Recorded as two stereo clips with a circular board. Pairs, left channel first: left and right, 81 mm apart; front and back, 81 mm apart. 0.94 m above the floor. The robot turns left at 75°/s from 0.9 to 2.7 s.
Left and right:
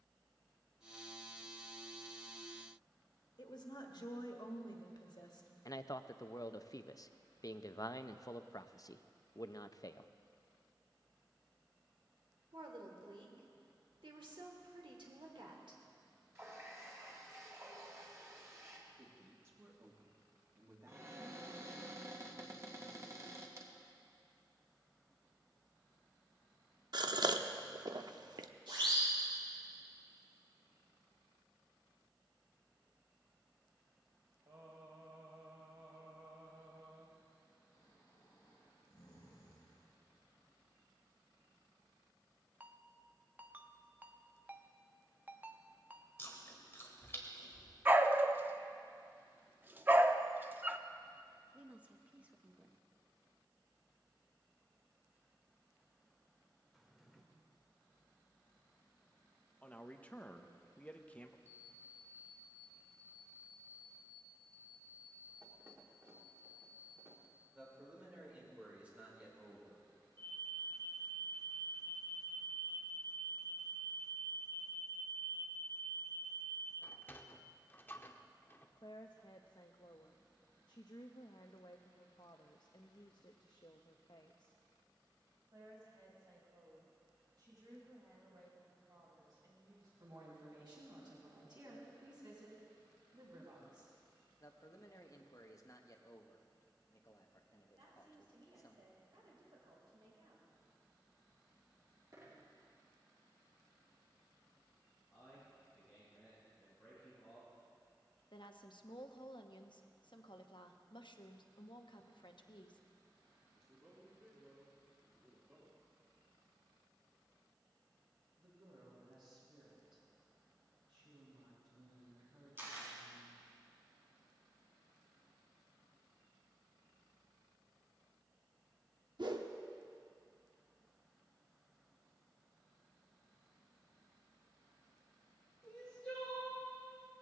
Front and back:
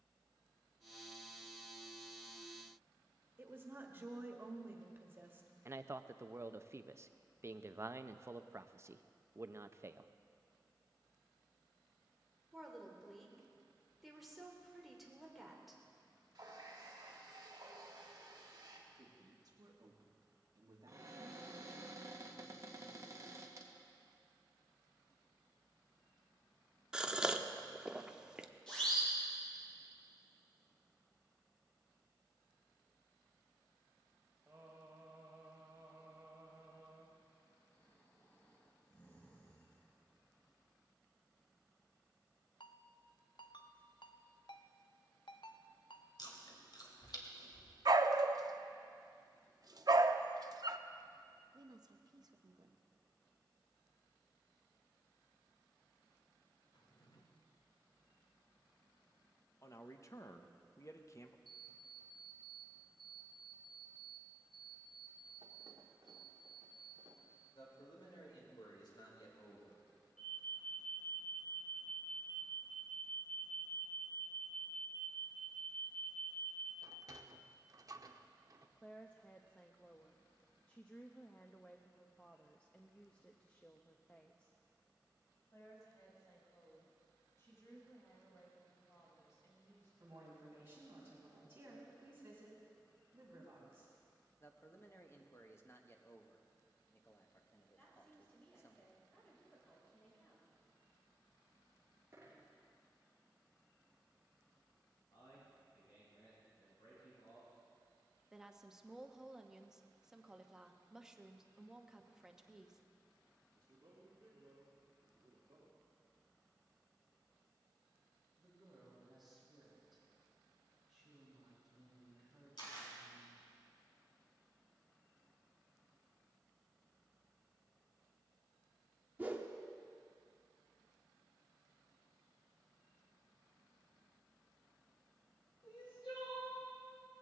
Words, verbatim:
It was not joy only that possessed me. And I thought that the world of Phoebus, being divine and full of prophecy, would not fail. Poor little Gleek. They were so pretty to look at. The gates were open, and without On our return, we had a camp. The preliminary inquiry is not yet over. Clara's head sank lower. She drew her hand away from her father's and used it to shield her face. Clara's head sank lower. She drew her hand away from her father's and used it. For more information or to volunteer, please visit LibriVox. The preliminary inquiry is not yet over. Nikolai Parthenovich That seems to me a bit rather difficult to make out. I, the gangman, am breaking off. Then add some small whole onions, some cauliflower, mushrooms, and one cup of French peas. Mister Bonifacio is a little fellow. The girl has spirit. She might only encourage him.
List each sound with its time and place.
3.4 s a woman speaking: 115° left, 1.5 m
5.7 s a man speaking: 125° left, 0.5 m
12.5 s a woman speaking: 95° right, 2.5 m
16.4 s a running tap: 145° right, 2 m
18.9 s a man speaking: 150° right, 1.9 m
20.9 s a cupboard door: 140° right, 1.5 m
26.9 s a gasp: 105° right, 0.7 m
28.7 s a siren: 80° right, 7 m
34.5 s singing: 115° right, 2.5 m
37.7 s snoring: 60° left, 6.5 m
42.6 s a ringtone: 20° right, 0.8 m
46.2 s chewing: 30° left, 2 m
47.9 s a dog barking: 155° right, 0.6 m
51.5 s a woman speaking: 160° right, 0.9 m
56.7 s a drawer: 5° right, 1.5 m
59.6 s a man speaking: 25° left, 0.9 m
61.5 s an alarm clock: 150° right, 1.6 m
67.5 s a man speaking: 20° right, 4 m
70.2 s an alarm: 85° right, 5.5 m
76.8 s a sliding door: 150° left, 0.7 m
78.8 s a woman speaking: 70° left, 0.7 m
85.5 s a woman speaking: 55° right, 5.5 m
90.0 s a woman speaking: 120° right, 6.5 m
94.4 s a man speaking: 50° left, 1.3 m
97.8 s a woman speaking: 75° right, 5 m
102.1 s a dropped coin: 125° right, 6.5 m
105.1 s a man speaking: 5° right, 6.5 m
108.3 s a woman speaking: 95° left, 1.0 m
113.5 s a man speaking: 145° right, 2.5 m
118.4 s a woman speaking: 95° right, 7 m
122.6 s a camera shutter: 25° right, 4.5 m
129.2 s a whoosh: 115° right, 1.0 m
135.6 s crying: 10° left, 5.5 m